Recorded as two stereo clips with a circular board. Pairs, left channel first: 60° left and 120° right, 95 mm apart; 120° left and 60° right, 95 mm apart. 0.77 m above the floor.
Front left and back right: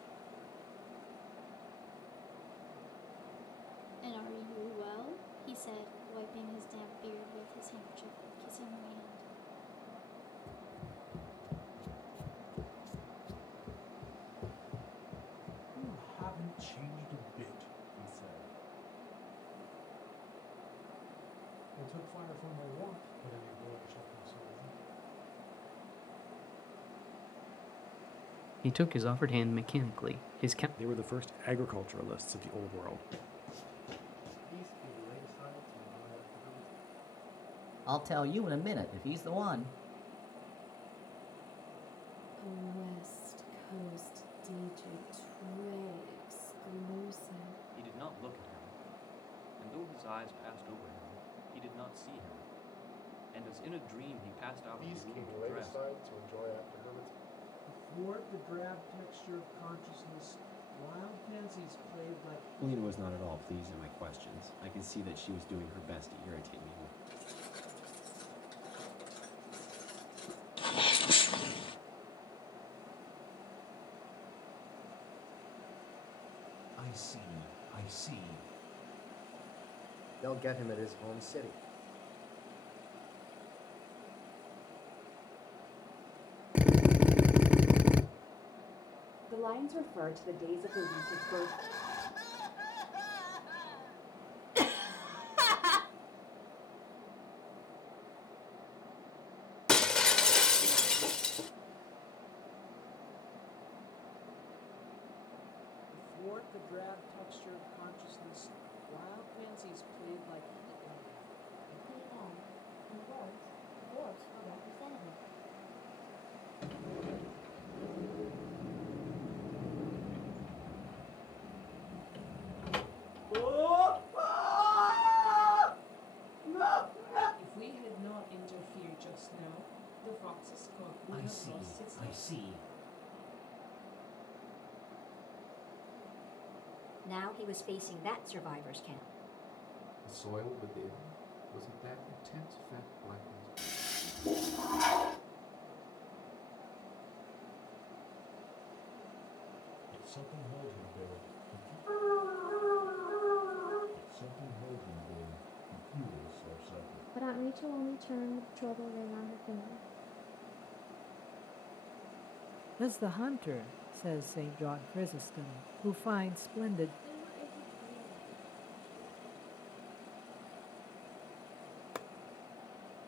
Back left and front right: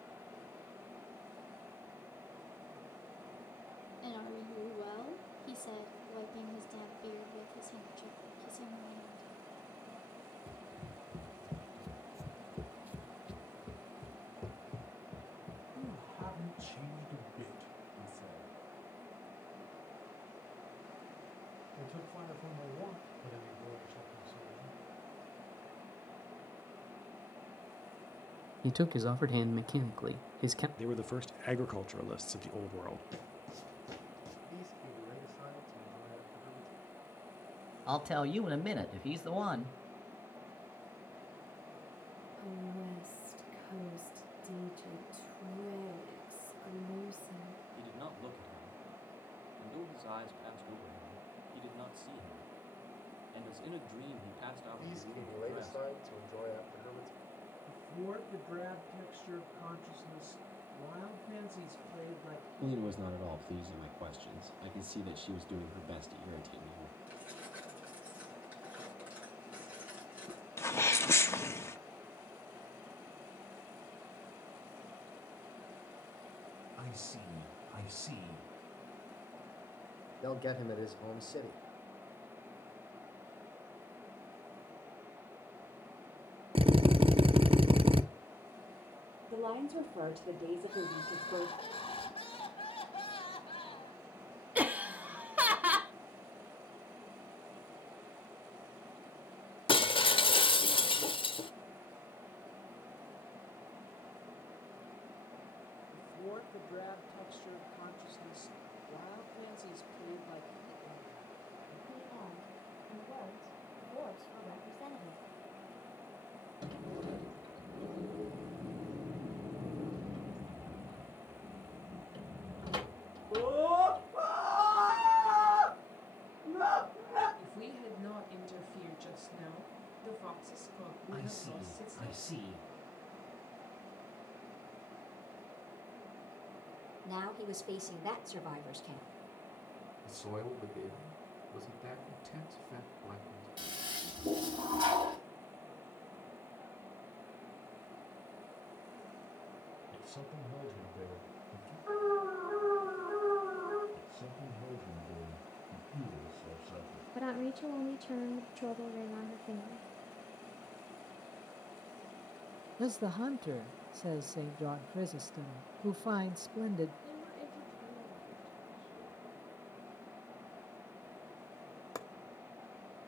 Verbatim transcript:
"And are you well?" he said, wiping his damp beard with his handkerchief and kissing her hand. "You haven't changed a bit," he said. "I took fire from my walk," put in Gorbachev consolingly. He took his offered hand mechanically. His cap- They were the first agriculturalists of the Old World. "I'll tell you in a minute if he's the one." West Coast Dietrich Triggs, elusive. He did not look at him, and though his eyes passed over him, he did not see him. And as in a dream he passed out of the room to lay aside to enjoy afterwards. Athwart the drab texture of consciousness, wild fancies played like... Helena was not at all pleased with my questions. I could see that she was doing her best to irritate me. I see, I see. They'll get him at his home city. The lines refer to the days of the week his birth. Athwart the drab texture of consciousness, wild fancies played like heat in the air. He played on, and was, was a representative. If we had not interfered just now, the Francis Scott would have lost its life. I see. Now he was facing that survivor's camp. The soil of the baby was in fact intense fat blackness. Something held him there. Something held him there. Computer self-cycle. But Aunt Rachel only turned the trouble ring on her finger. As the hunter, says Saint John Chrysostom, who finds splendid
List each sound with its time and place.
4.0 s a woman speaking: 85° left, 2 m
10.5 s running footsteps: 65° right, 1.4 m; by 16.7 s 50° left, 3 m
15.8 s a man speaking: straight ahead, 5 m
21.8 s a man speaking: 15° left, 4 m
28.6 s a man speaking: 45° right, 0.6 m
30.8 s a man speaking: 165° right, 0.6 m
33.1 s footsteps: 5° right, 7.5 m
34.5 s a man speaking: 5° right, 6.5 m
37.9 s a man speaking: 130° right, 1.1 m
42.4 s a woman speaking: 15° left, 7 m
47.8 s a man speaking: 40° right, 1.7 m
54.8 s a man speaking: 65° left, 2.5 m
57.7 s a woman speaking: 10° left, 7.5 m
62.6 s a man speaking: 55° right, 1.0 m
67.1 s keys jangling: 15° left, 7.5 m
70.6 s a sneeze: 60° left, 1.4 m
76.8 s a man speaking: 5° left, 4 m
80.2 s a man speaking: 110° left, 1.5 m
86.5 s a drill: 45° right, 0.7 m
89.3 s a woman speaking: 65° right, 2 m
90.6 s crying: 115° left, 2 m
94.5 s laughter: 105° right, 0.7 m
99.7 s breaking glass: 145° left, 0.8 m
105.9 s a woman speaking: 85° left, 1.7 m
111.9 s a woman speaking: 30° left, 3.5 m
116.6 s a sliding door: 15° right, 4 m
123.3 s a scream: straight ahead, 2.5 m
127.4 s a woman speaking: 30° left, 7.5 m
131.1 s a man speaking: 40° left, 5 m
137.1 s a woman speaking: 15° right, 3 m
140.1 s a man speaking: 30° left, 6 m
143.6 s a toilet flushing: 25° right, 3.5 m
149.9 s a man speaking: 30° left, 7.5 m
151.9 s an alarm: 15° left, 6.5 m
153.9 s a man speaking: 40° left, 6 m
157.2 s a woman speaking: 30° left, 1.3 m
162.8 s a man speaking: 55° right, 0.5 m
167.0 s a woman speaking: 20° left, 6.5 m
171.9 s chopping: 165° left, 0.8 m